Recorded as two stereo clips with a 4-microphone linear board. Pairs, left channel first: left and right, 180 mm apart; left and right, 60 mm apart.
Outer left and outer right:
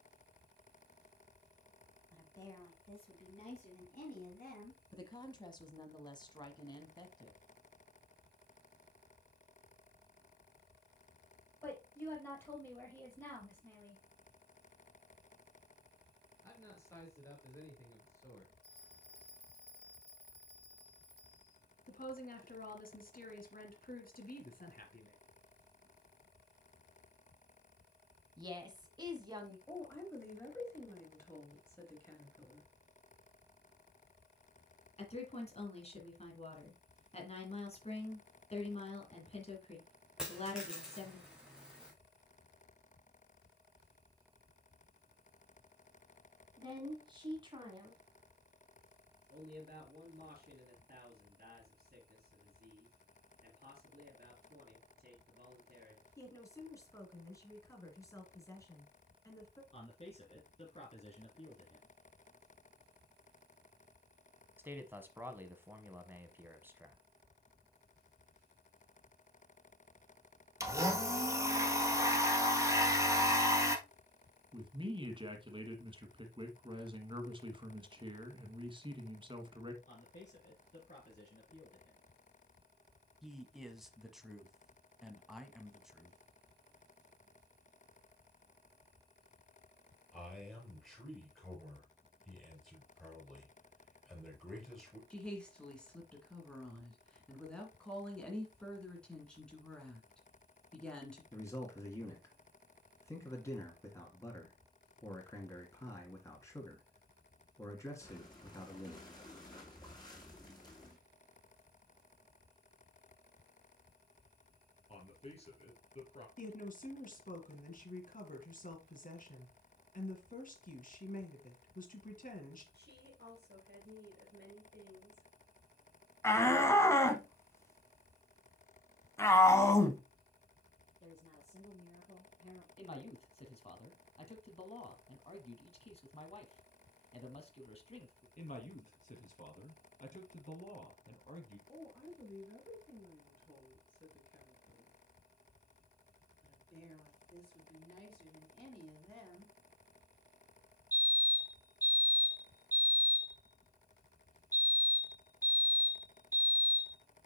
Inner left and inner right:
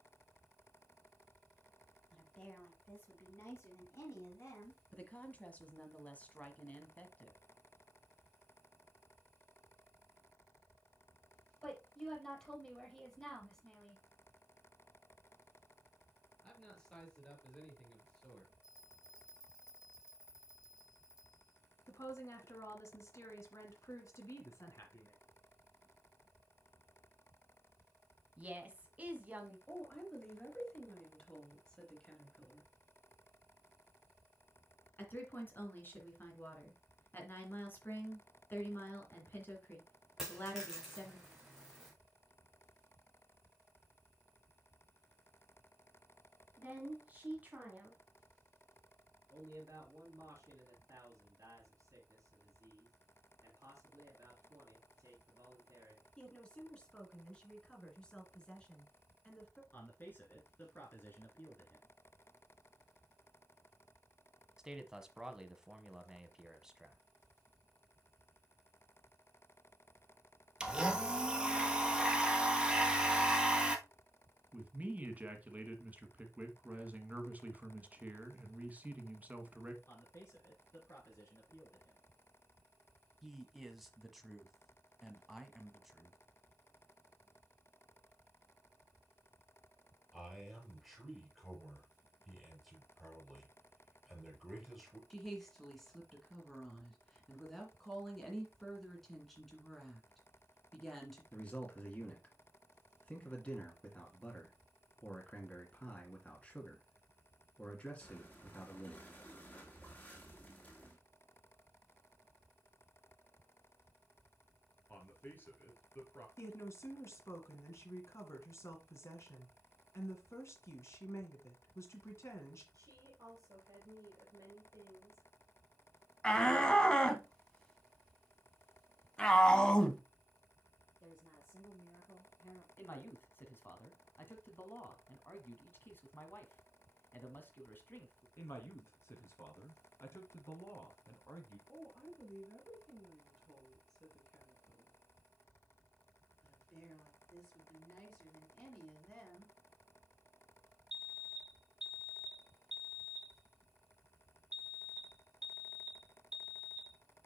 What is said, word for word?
But a bear like this would be nicer than any of them. But the contrast was nonetheless striking and effective. But you have not told me where he is now, Miss Maylie. I've not sized it up as anything of the sort. Supposing, after all, this mysterious rent proves to be this unhappy man. Yes, is young... Oh, I believe everything I am told, said the caterpillar. At three points only should we find water. At Nine Mile Spring, Thirty Mile, and Pinto Creek. The latter being seven... Then she triumphed. Only about one Martian in a thousand dies of sickness and disease, and possibly about twenty take the voluntary. He had no sooner spoken than she recovered her self-possession, and the th- On the face of it, the proposition appealed to him. Stated thus broadly, the formula may appear abstract. With me, ejaculated Mister Pickwick, rising nervously from his chair and reseating himself directly. On the face of it, the proposition appealed to him. He is the truth, and I am the truth. I am Tree Comer, he answered proudly, and the greatest... She hastily slipped a cover on it, and without calling any further attention to her act, began to... The result is a eunuch. Think of a dinner without butter, or a cranberry pie without sugar, or a dress suit without a linen. On the face of it, the prop... He had no sooner spoken than she recovered her self-possession, and the first use she made of it was to pretend she, she also had need of many things. Ah! Ow! There is not a single miracle, apparently. In my youth, said his father, I took to the law and argued each case with my wife, and a muscular strength. In my youth, said his father, I took to the law and argued... Oh, I believe everything I am told, said the caterpillar. But a bear like this would be nicer than any of them.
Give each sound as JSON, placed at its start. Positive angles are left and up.
{"t": 2.1, "sound": "a woman speaking", "side_deg": 10, "distance_m": 1.3}
{"t": 4.9, "sound": "a woman speaking", "side_deg": 25, "distance_m": 1.3}
{"t": 11.6, "sound": "a woman speaking", "side_deg": 10, "distance_m": 4.0}
{"t": 16.4, "sound": "a man speaking", "side_deg": 15, "distance_m": 2.5}
{"t": 18.6, "sound": "a bell", "side_deg": 65, "distance_m": 3.0}
{"t": 21.9, "sound": "a woman speaking", "side_deg": 55, "distance_m": 2.0}
{"t": 28.4, "sound": "a woman speaking", "side_deg": -25, "distance_m": 1.5}
{"t": 29.7, "sound": "a woman speaking", "side_deg": 15, "distance_m": 2.5}
{"t": 35.0, "sound": "a woman speaking", "side_deg": 35, "distance_m": 2.5}
{"t": 40.2, "sound": "a dropped coin", "side_deg": -5, "distance_m": 2.5}
{"t": 46.6, "sound": "a woman speaking", "side_deg": -25, "distance_m": 1.7}
{"t": 49.3, "sound": "a man speaking", "side_deg": -55, "distance_m": 2.5}
{"t": 56.2, "sound": "a woman speaking", "side_deg": 20, "distance_m": 2.5}
{"t": 59.7, "sound": "a man speaking", "side_deg": 35, "distance_m": 1.9}
{"t": 64.6, "sound": "a man speaking", "side_deg": -10, "distance_m": 1.1}
{"t": 70.6, "sound": "a blender", "side_deg": -15, "distance_m": 1.1}
{"t": 74.5, "sound": "a man speaking", "side_deg": -30, "distance_m": 1.3}
{"t": 79.9, "sound": "a man speaking", "side_deg": 45, "distance_m": 3.5}
{"t": 83.2, "sound": "a man speaking", "side_deg": 0, "distance_m": 1.2}
{"t": 90.1, "sound": "a man speaking", "side_deg": 0, "distance_m": 4.5}
{"t": 95.1, "sound": "a woman speaking", "side_deg": 5, "distance_m": 2.0}
{"t": 101.3, "sound": "a man speaking", "side_deg": 15, "distance_m": 2.0}
{"t": 108.0, "sound": "breathing", "side_deg": 25, "distance_m": 2.0}
{"t": 114.9, "sound": "a man speaking", "side_deg": 35, "distance_m": 3.0}
{"t": 116.4, "sound": "a woman speaking", "side_deg": 50, "distance_m": 2.0}
{"t": 122.7, "sound": "a woman speaking", "side_deg": -70, "distance_m": 3.0}
{"t": 126.2, "sound": "a shout", "side_deg": 15, "distance_m": 1.1}
{"t": 131.0, "sound": "a woman speaking", "side_deg": 35, "distance_m": 3.5}
{"t": 132.8, "sound": "a man speaking", "side_deg": 35, "distance_m": 1.5}
{"t": 138.4, "sound": "a man speaking", "side_deg": 45, "distance_m": 1.5}
{"t": 141.7, "sound": "a woman speaking", "side_deg": 10, "distance_m": 4.0}
{"t": 146.4, "sound": "a woman speaking", "side_deg": 25, "distance_m": 2.5}
{"t": 150.9, "sound": "a fire alarm", "side_deg": -10, "distance_m": 2.0}